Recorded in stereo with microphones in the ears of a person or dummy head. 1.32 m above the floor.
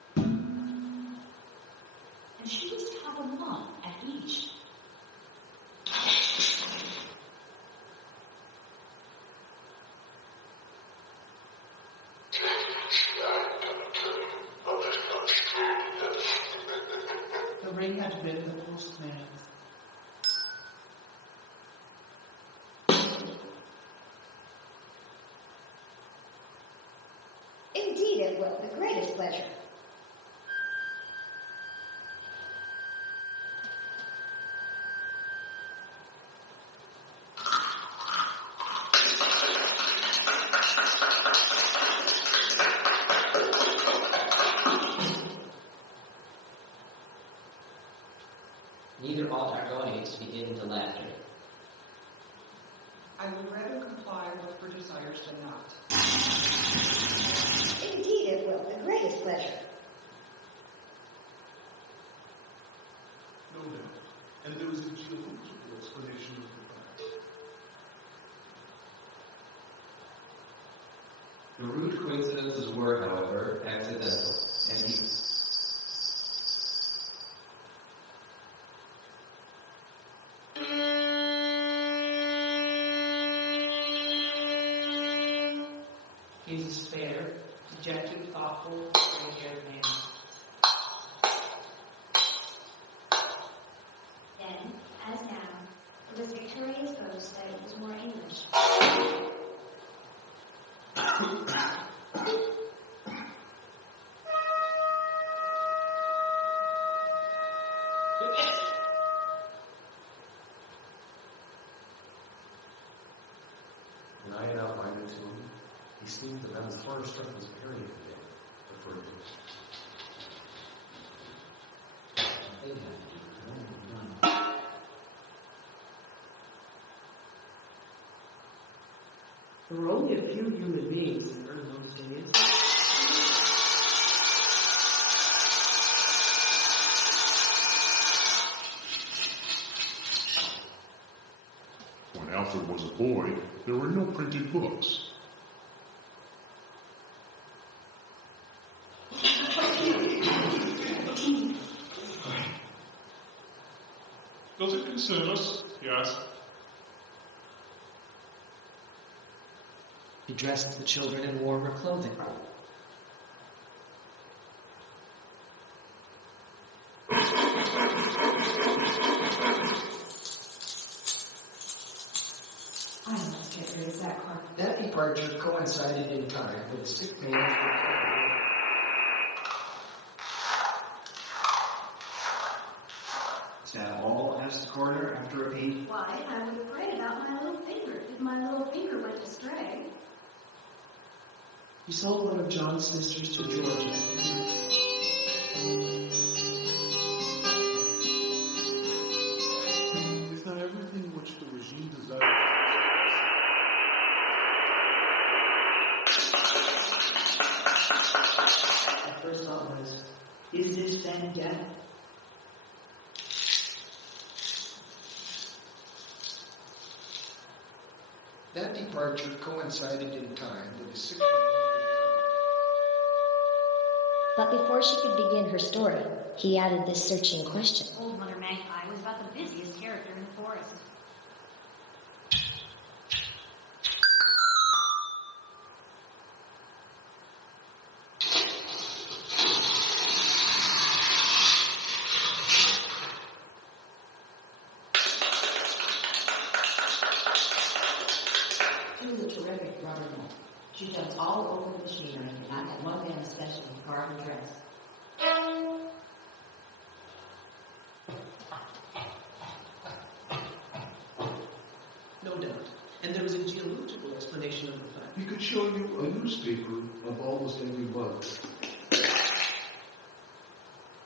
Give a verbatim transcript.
And she was to have a month at each. The ring had been the postman's. Indeed it will, the greatest pleasure. Neither ought Argonius to be given to laughter. I would rather comply with her desires than not. Indeed it will, the greatest pleasure. No doubt. And there is a geological explanation of the fact. The rude coincidences were, however, accidental, and he He's a spare, dejected, thoughtful, gray-haired man. Then, as now, it was Victoria's boast that it was more English. When I had outlined it to him, he seemed to have his heart struck his period today, deferred to There were only a few human beings in Earth those days. When Alfred was a boy, there were no printed books. Does it concern us? He asked. He dressed the children in warmer clothing. I must get rid of that carpet. That departure coincided in time with the sick man's recovery. Is that all? Asked the coroner after a beat. Why, I would have prayed about my little finger if my little finger went astray. He sold one of John's sisters to Georgia. Is not everything which the regime desires? My first thought was, is this then death? That departure coincided in time with the sick man's recovery. But before she could begin her story, he added this searching question. Old Mother Magpie was about the busiest character in the forest. She does all over machinery, and I had one man especially carve and dress. No doubt. And there was a geological explanation of the fact. He could show you a newspaper of almost every month.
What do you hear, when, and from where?
0.2 s dishes clattering: 70° left (ahead or behind), 2 m
2.4 s a woman speaking: 75° right (ahead or behind), 1.7 m
5.9 s a sneeze: 60° left (ahead or behind), 0.7 m
12.3 s laughter: 55° left (ahead or behind), 1.9 m
17.6 s a woman speaking: 55° left (ahead or behind), 1.2 m
20.2 s a bell: 30° right (ahead or behind), 0.5 m
22.9 s a snare drum: 30° left (ahead or behind), 0.7 m
27.7 s a woman speaking: 45° left (ahead or behind), 0.9 m
30.5 s a flute: 30° right (ahead or behind), 1.2 m
37.4 s chewing: 60° left (ahead or behind), 0.9 m
38.9 s a clap: 80° left, 1.2 m
45.0 s a snare drum: 20° right (ahead or behind), 1.9 m
49.0 s a man speaking: 20° right (ahead or behind), 0.8 m
53.2 s a woman speaking: 70° right (ahead or behind), 1.0 m
55.9 s boiling: 65° right (ahead or behind), 1.8 m
57.8 s a woman speaking: 35° right (ahead or behind), 0.8 m
63.5 s a man speaking: 65° right (ahead or behind), 1.3 m
67.0 s a cowbell: 50° right (ahead or behind), 1.2 m
71.6 s a man speaking: 15° right (ahead or behind), 1.6 m
74.0 s a bell: centre (ahead or behind), 0.9 m
80.5 s a violin: 45° left (ahead or behind), 0.6 m
86.5 s a woman speaking: 60° right (ahead or behind), 1.3 m
88.9 s hammering: 20° right (ahead or behind), 0.6 m
94.4 s a woman speaking: 85° left, 2 m
98.5 s breaking glass: 15° right (ahead or behind), 0.8 m
101.0 s a cough: 15° left (ahead or behind), 1.2 m
102.3 s a cowbell: 40° left (ahead or behind), 1.8 m
104.2 s a trumpet: 15° right (ahead or behind), 0.6 m
108.2 s a sneeze: 40° left (ahead or behind), 1.0 m
114.2 s a man speaking: 65° left (ahead or behind), 1.1 m
119.2 s a rattle: centre (ahead or behind), 0.9 m
122.4 s a man speaking: 30° left (ahead or behind), 2 m
124.2 s a snare drum: 40° right (ahead or behind), 1.0 m
129.7 s a woman speaking: 10° left (ahead or behind), 0.7 m
132.3 s sawing: 65° left (ahead or behind), 1.0 m
138.5 s a camera shutter: 45° right (ahead or behind), 1.0 m
142.1 s a man speaking: 20° right (ahead or behind), 0.6 m
149.1 s throat clearing: 30° left (ahead or behind), 1.5 m
154.6 s a man speaking: 50° right (ahead or behind), 0.9 m
160.3 s a man speaking: 50° right (ahead or behind), 0.5 m
162.2 s knocking: 70° left (ahead or behind), 1.9 m
167.1 s sawing: 10° right (ahead or behind), 0.7 m
169.9 s keys jangling: 60° left (ahead or behind), 0.7 m
173.1 s a woman speaking: 65° left (ahead or behind), 1.2 m
174.6 s a man speaking: 80° left, 2 m
177.3 s a buzzer: 60° left (ahead or behind), 0.6 m
179.4 s a zipper: 5° left (ahead or behind), 0.6 m
183.6 s a man speaking: 55° right (ahead or behind), 1.4 m
185.9 s a woman speaking: 75° left (ahead or behind), 1.0 m
191.9 s a woman speaking: 50° right (ahead or behind), 1.0 m
193.4 s a guitar: 5° left (ahead or behind), 1.0 m
200.3 s a man speaking: 20° right (ahead or behind), 0.5 m
202.2 s a buzzer: 75° right (ahead or behind), 1.4 m
206.1 s a clap: 15° left (ahead or behind), 0.7 m
209.0 s a man speaking: 70° left (ahead or behind), 2 m
213.2 s chewing: 60° left (ahead or behind), 0.6 m
218.5 s a man speaking: 5° left (ahead or behind), 1.0 m
221.2 s a trumpet: 35° left (ahead or behind), 0.6 m
224.4 s a woman speaking: 35° left (ahead or behind), 0.5 m
227.9 s a woman speaking: 40° left (ahead or behind), 0.6 m
232.3 s a whoosh: 45° right (ahead or behind), 1.8 m
234.0 s an alarm: 70° right (ahead or behind), 0.8 m
238.2 s tearing paper: 25° left (ahead or behind), 1.4 m
244.9 s a clap: 45° right (ahead or behind), 0.5 m
249.0 s a woman speaking: 40° left (ahead or behind), 1.8 m
255.2 s a violin: 50° right (ahead or behind), 1.9 m
258.1 s footsteps: 25° right (ahead or behind), 1.9 m; by 261.3 s 25° left (ahead or behind), 2.5 m
262.2 s a man speaking: 55° right (ahead or behind), 0.7 m
265.2 s a man speaking: 40° left (ahead or behind), 1.1 m
268.2 s a pop: 45° left (ahead or behind), 0.5 m